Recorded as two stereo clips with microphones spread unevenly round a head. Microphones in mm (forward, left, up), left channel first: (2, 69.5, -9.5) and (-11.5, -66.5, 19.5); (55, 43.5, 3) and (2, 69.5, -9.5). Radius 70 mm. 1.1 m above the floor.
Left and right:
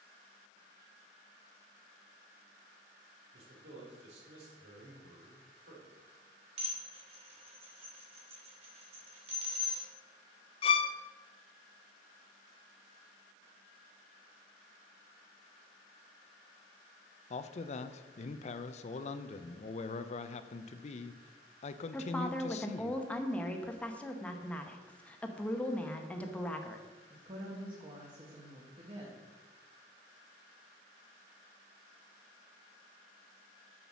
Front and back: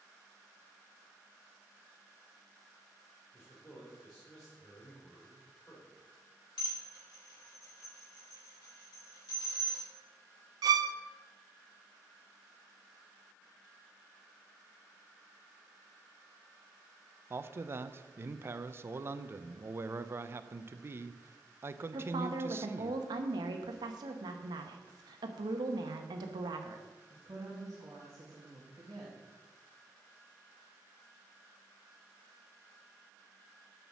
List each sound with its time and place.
3.3 s a man speaking: 90° right, 2.5 m
6.6 s dishes clattering: 50° right, 2.0 m
10.6 s a violin: 140° left, 0.5 m
17.3 s a man speaking: 115° left, 0.6 m
21.9 s a woman speaking: 165° left, 1.0 m
27.1 s a woman speaking: 155° right, 1.5 m